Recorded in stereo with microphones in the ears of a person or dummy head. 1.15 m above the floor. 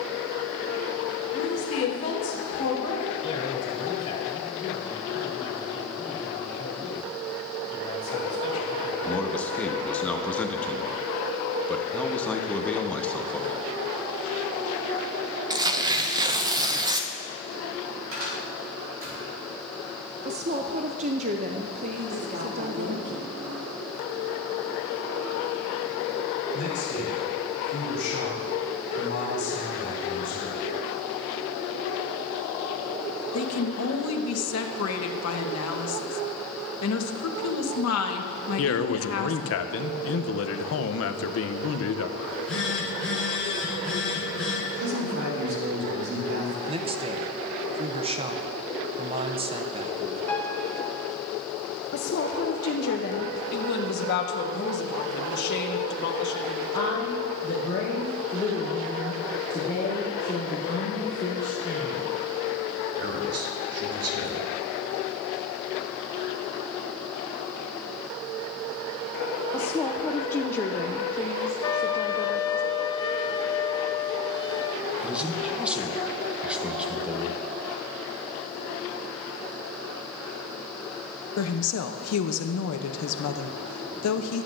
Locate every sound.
1.3 s a woman speaking: 35° left (ahead or behind), 4 m
3.2 s a man speaking: 30° left (ahead or behind), 2.5 m
9.0 s a man speaking: 5° left (ahead or behind), 0.9 m
15.5 s tearing paper: 20° right (ahead or behind), 0.5 m
18.1 s a cupboard door: 75° right (ahead or behind), 4 m
20.2 s a woman speaking: 35° right (ahead or behind), 0.6 m
21.9 s a woman speaking: 40° right (ahead or behind), 2 m
26.5 s a man speaking: 60° left (ahead or behind), 4 m
33.3 s a woman speaking: 80° left, 1.3 m
38.6 s a man speaking: 70° left (ahead or behind), 0.7 m
42.2 s a phone buzzing: 5° left (ahead or behind), 3.5 m
44.7 s a man speaking: 55° right (ahead or behind), 4 m
46.7 s a man speaking: 30° right (ahead or behind), 0.7 m
50.3 s a piano: 5° left (ahead or behind), 0.9 m
51.9 s a woman speaking: 45° left (ahead or behind), 0.7 m
53.5 s a woman speaking: 55° left (ahead or behind), 1.4 m
56.7 s a woman speaking: 20° left (ahead or behind), 2.5 m
63.0 s a man speaking: 80° right, 2.5 m
69.5 s a woman speaking: 10° left (ahead or behind), 0.5 m
71.6 s a flute: 15° left (ahead or behind), 0.5 m
75.0 s a man speaking: 5° right (ahead or behind), 0.9 m
81.4 s a woman speaking: 85° left, 0.7 m